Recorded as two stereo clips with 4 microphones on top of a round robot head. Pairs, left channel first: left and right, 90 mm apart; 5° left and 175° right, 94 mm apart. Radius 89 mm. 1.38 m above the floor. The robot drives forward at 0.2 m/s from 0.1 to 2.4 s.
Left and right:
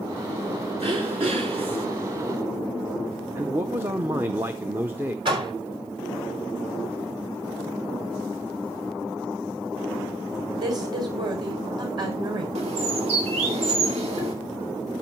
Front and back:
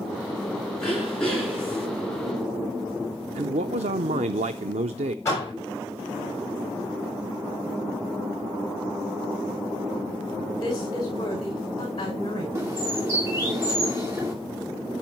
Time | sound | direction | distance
0.8 | throat clearing | 80° right | 10 m
3.4 | a man speaking | 160° right | 0.6 m
5.2 | a door slam | 60° right | 7.5 m
10.6 | a woman speaking | 50° right | 7 m
12.6 | a bird | 105° right | 2 m